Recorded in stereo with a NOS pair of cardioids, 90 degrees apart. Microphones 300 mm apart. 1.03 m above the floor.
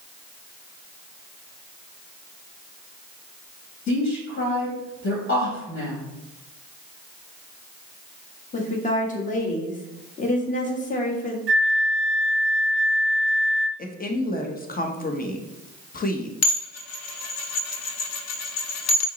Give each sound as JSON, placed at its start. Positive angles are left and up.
{"t": 3.9, "sound": "a woman speaking", "azimuth_deg": 45, "distance_m": 1.8}
{"t": 8.5, "sound": "a woman speaking", "azimuth_deg": 25, "distance_m": 1.2}
{"t": 11.5, "sound": "a flute", "azimuth_deg": -40, "distance_m": 0.8}
{"t": 13.8, "sound": "a woman speaking", "azimuth_deg": 30, "distance_m": 0.8}
{"t": 16.4, "sound": "dishes clattering", "azimuth_deg": 60, "distance_m": 0.7}